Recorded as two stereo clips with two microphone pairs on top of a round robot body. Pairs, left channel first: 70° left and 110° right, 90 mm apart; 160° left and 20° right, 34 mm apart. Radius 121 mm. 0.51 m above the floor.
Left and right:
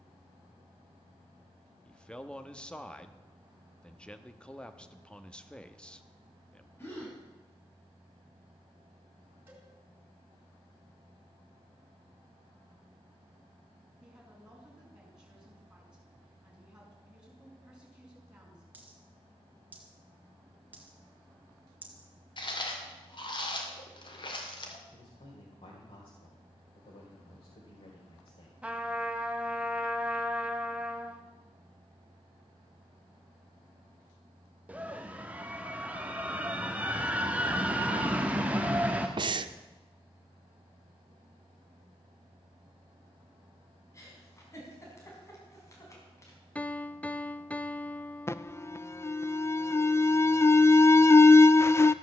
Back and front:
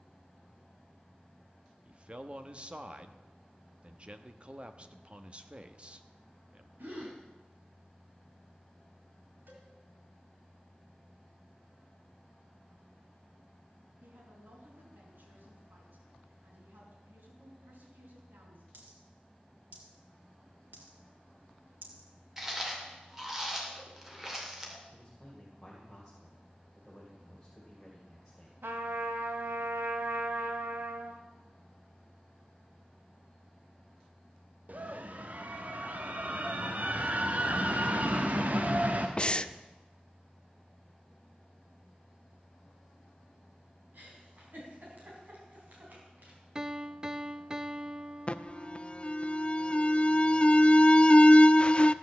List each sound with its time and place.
1.9 s a man speaking: 5° left, 1.2 m
6.8 s a gasp: 5° left, 6 m
9.5 s a cowbell: 45° right, 4 m
14.0 s a woman speaking: 30° right, 5.5 m
18.7 s a dropped coin: 40° right, 2.5 m
22.4 s chewing: 55° left, 3 m
24.9 s a man speaking: 65° left, 2.5 m
28.6 s a trumpet: 35° right, 1.2 m
34.7 s a scream: 40° right, 1.4 m
39.2 s breathing: 145° right, 0.6 m
43.9 s a giggle: 10° left, 4 m
46.5 s a piano: 30° left, 0.7 m
48.3 s an alarm: 120° left, 0.6 m